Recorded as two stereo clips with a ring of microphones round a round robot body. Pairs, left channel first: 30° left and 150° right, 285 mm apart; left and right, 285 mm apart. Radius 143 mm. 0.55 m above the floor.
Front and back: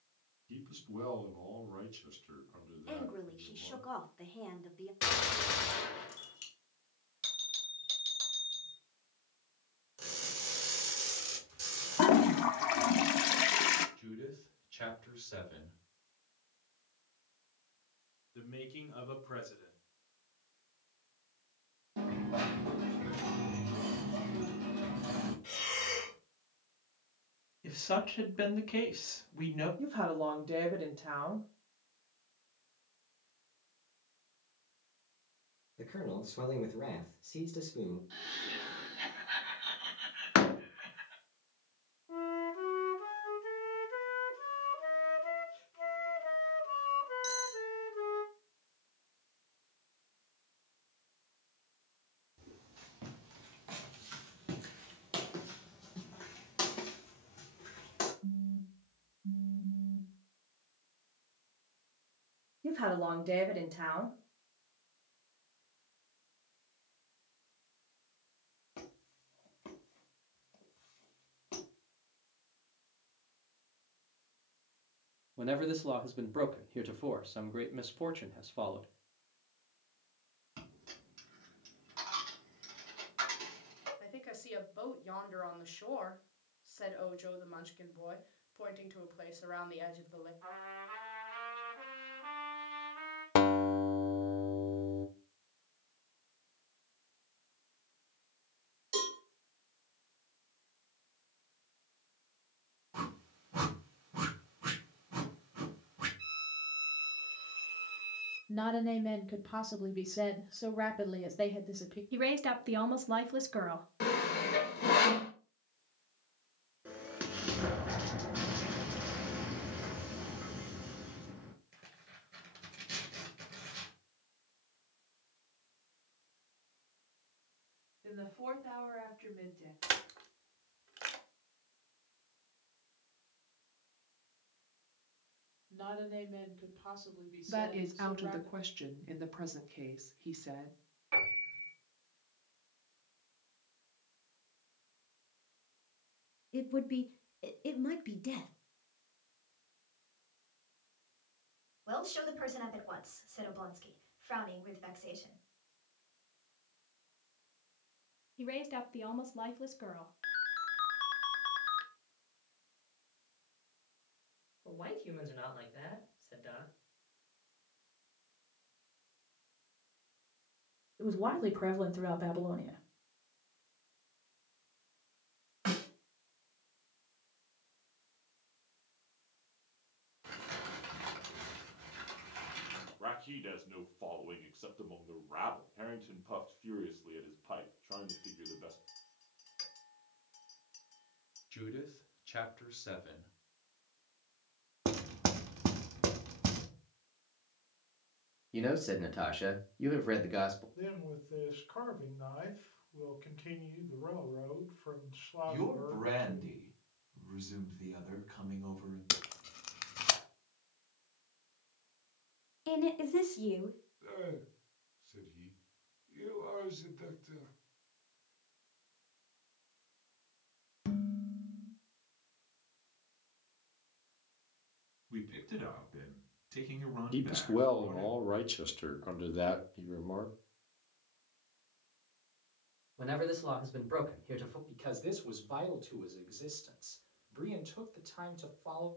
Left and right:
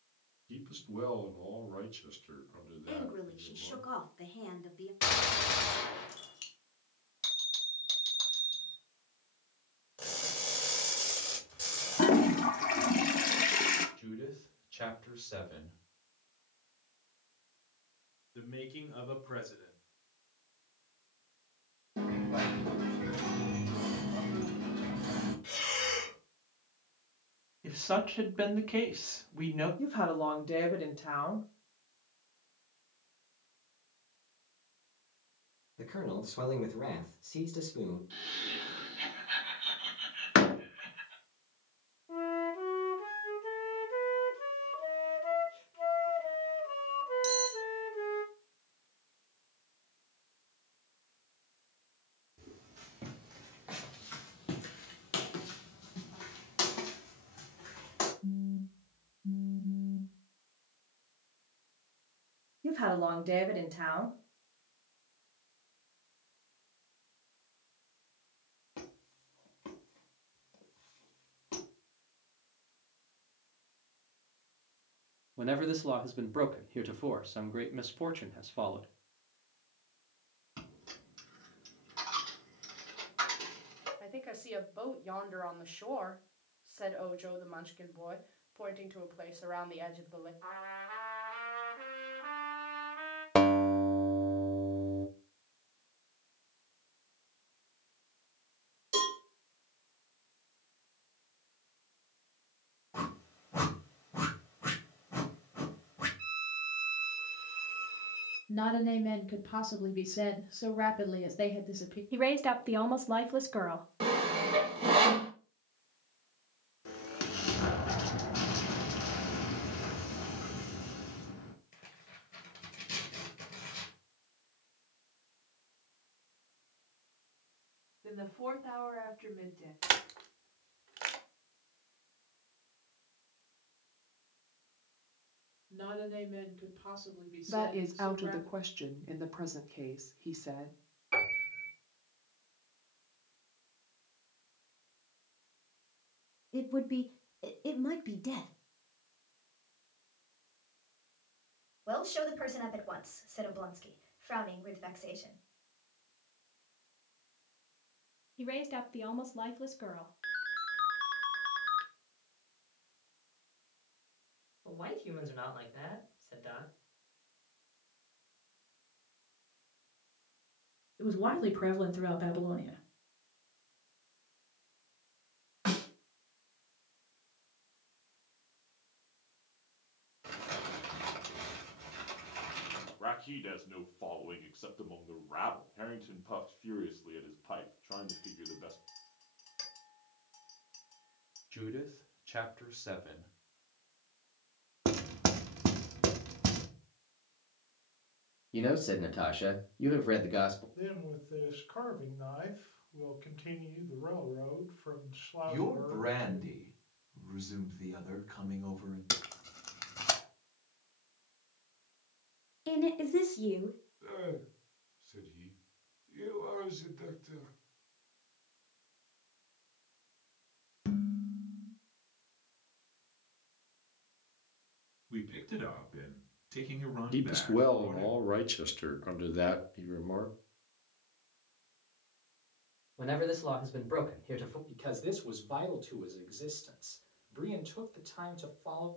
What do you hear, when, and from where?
0.5 s a man speaking: 135° right, 3.5 m
2.9 s a woman speaking: 115° left, 1.3 m
5.0 s a gunshot: 75° left, 1.2 m
7.2 s a bell: 170° left, 2 m
10.0 s crushing: 175° left, 2.5 m
12.0 s a toilet flushing: 30° left, 0.6 m
14.0 s a man speaking: 160° right, 4 m
18.4 s a man speaking: 50° left, 1.5 m
22.0 s a dropped coin: 150° right, 2.5 m
25.4 s breathing: 95° left, 1.8 m
27.6 s a woman speaking: 10° right, 1.4 m
29.8 s a woman speaking: 150° left, 0.7 m
35.8 s a man speaking: 85° left, 1.6 m
38.1 s laughter: 155° right, 4 m
40.4 s a door slam: 50° left, 1.0 m
42.1 s a flute: 25° left, 1.1 m
47.2 s cutlery clinking: 75° right, 0.8 m
52.4 s footsteps: 150° right, 1.7 m; by 58.1 s 90° left, 2.5 m
58.2 s a phone buzzing: 170° right, 3.5 m
62.6 s a woman speaking: 120° right, 0.8 m
68.8 s a squeak: 65° left, 2.5 m
75.4 s a man speaking: 110° right, 0.6 m
80.6 s a dropped coin: 165° right, 3 m
84.0 s a woman speaking: 5° right, 1.0 m
90.4 s a trumpet: 135° right, 3.5 m
93.3 s a guitar: straight ahead, 0.8 m
98.9 s a cowbell: 155° right, 3.5 m
102.9 s a whoosh: 170° left, 1.2 m
106.2 s a violin: 130° right, 0.9 m
108.5 s a woman speaking: 120° left, 0.6 m
112.1 s a woman speaking: 170° right, 0.7 m
114.0 s sawing: 20° right, 0.8 m
116.8 s an explosion: 125° left, 1.5 m
121.7 s tearing paper: 155° left, 1.9 m
128.0 s a woman speaking: 135° right, 2.5 m
129.8 s crushing: 100° right, 0.8 m
135.7 s a woman speaking: 155° right, 1.7 m
137.5 s a woman speaking: 165° right, 0.9 m
141.1 s a piano: 155° right, 3.5 m
146.5 s a woman speaking: 25° left, 0.6 m
151.9 s a woman speaking: 170° right, 3 m
158.4 s a woman speaking: 55° left, 0.7 m
160.2 s a ringtone: 40° left, 0.6 m
164.7 s a man speaking: 85° left, 2.5 m
171.0 s a woman speaking: 130° left, 1.5 m
175.7 s a snare drum: 145° right, 4 m
180.2 s crumpling: 145° right, 2.5 m
183.0 s a man speaking: 150° left, 0.8 m
187.9 s a clink: 85° left, 2.5 m
191.5 s a man speaking: 10° right, 1.0 m
194.8 s knocking: 120° right, 0.8 m
198.5 s a man speaking: 125° left, 0.8 m
200.8 s a man speaking: 50° left, 1.7 m
205.5 s a man speaking: 170° right, 3.5 m
209.1 s tape being pulled: 10° left, 0.6 m
212.7 s a woman speaking: 45° left, 1.2 m
214.0 s a man speaking: 125° right, 2 m
220.8 s dishes clattering: 40° left, 0.9 m
225.1 s a man speaking: 135° right, 3.5 m
227.1 s a man speaking: 85° left, 0.7 m
233.0 s a man speaking: 170° left, 2 m
234.7 s a man speaking: 160° right, 3 m